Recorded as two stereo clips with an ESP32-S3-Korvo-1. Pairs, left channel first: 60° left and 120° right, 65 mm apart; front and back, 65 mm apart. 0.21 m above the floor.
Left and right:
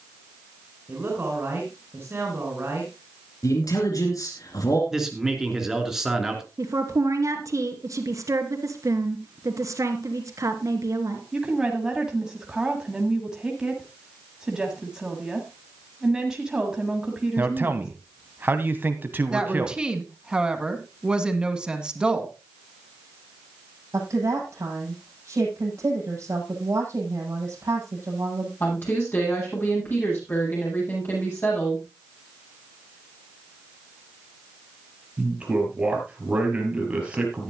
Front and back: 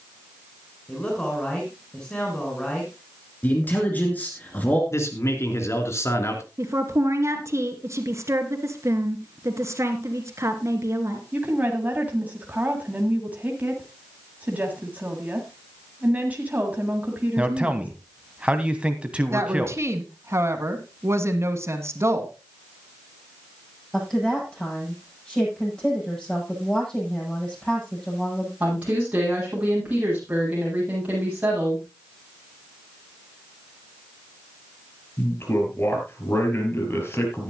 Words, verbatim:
They look all right. They sound all right. The intelligence of all this making his eldest son up. Before pouring out tea, it should be stirred with a spoon, that the strength of each cup may be alike. You can write a letter to Missus Carleton, and we will take it, suggested Sylvia. And then she told him Uncle Peter's Now news. Tell me, how do you think the two were that killed? That routine, however, was in no sense dull. Up to that time, she had contented herself with watching him on his passage along the... On Tuesday, I shall be in Petersburg, and everything can be settled. To have walked right into the thick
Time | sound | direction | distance
0.9 | a man speaking | 70° right | 3 m
3.4 | a man speaking | 60° left | 2.5 m
4.9 | a man speaking | 40° right | 2.5 m
6.6 | a woman speaking | 140° right | 2.5 m
11.3 | a woman speaking | straight behind | 1.6 m
17.4 | a man speaking | 125° right | 1.1 m
19.3 | a woman speaking | 170° left | 1.7 m
23.9 | a woman speaking | 80° right | 7.5 m
28.6 | a woman speaking | 115° left | 8.5 m
35.2 | a man speaking | 50° right | 5.5 m